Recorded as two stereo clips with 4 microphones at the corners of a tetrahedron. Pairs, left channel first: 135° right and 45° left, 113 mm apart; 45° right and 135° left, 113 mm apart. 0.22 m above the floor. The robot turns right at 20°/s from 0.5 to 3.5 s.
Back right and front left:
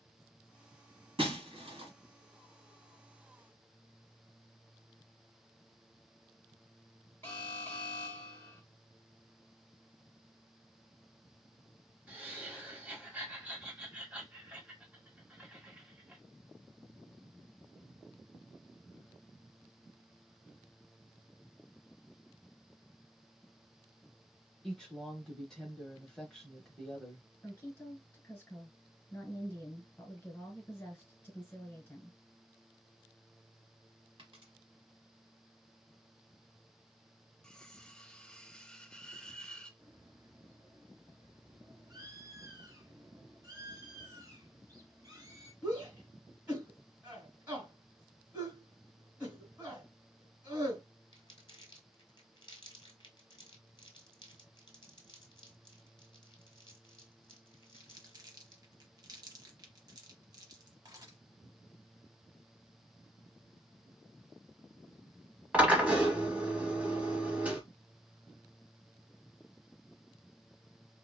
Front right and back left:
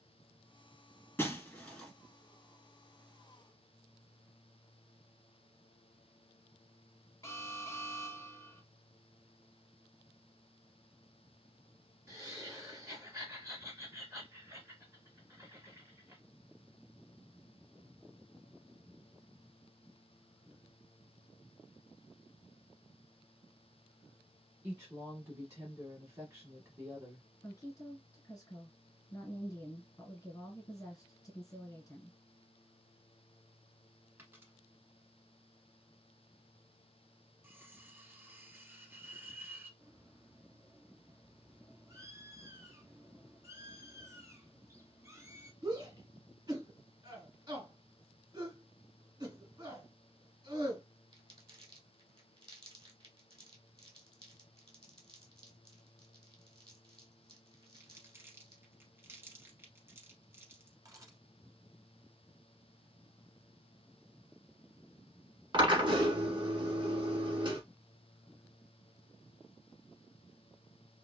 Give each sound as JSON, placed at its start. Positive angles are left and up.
{"t": 1.2, "sound": "breaking glass", "azimuth_deg": 20, "distance_m": 1.3}
{"t": 7.2, "sound": "an alarm", "azimuth_deg": -80, "distance_m": 1.0}
{"t": 12.1, "sound": "laughter", "azimuth_deg": 115, "distance_m": 1.7}
{"t": 24.6, "sound": "a woman speaking", "azimuth_deg": 145, "distance_m": 1.0}
{"t": 27.4, "sound": "a woman speaking", "azimuth_deg": -70, "distance_m": 1.6}
{"t": 34.2, "sound": "a dropped coin", "azimuth_deg": 70, "distance_m": 0.9}
{"t": 37.4, "sound": "cutlery clinking", "azimuth_deg": 155, "distance_m": 0.5}
{"t": 39.8, "sound": "a bird", "azimuth_deg": 85, "distance_m": 0.8}
{"t": 45.6, "sound": "a shout", "azimuth_deg": 115, "distance_m": 1.9}
{"t": 51.1, "sound": "crumpling", "azimuth_deg": 180, "distance_m": 1.0}
{"t": 57.8, "sound": "crumpling", "azimuth_deg": 80, "distance_m": 0.7}
{"t": 60.9, "sound": "a camera shutter", "azimuth_deg": 85, "distance_m": 0.8}
{"t": 65.5, "sound": "a drill", "azimuth_deg": 120, "distance_m": 1.1}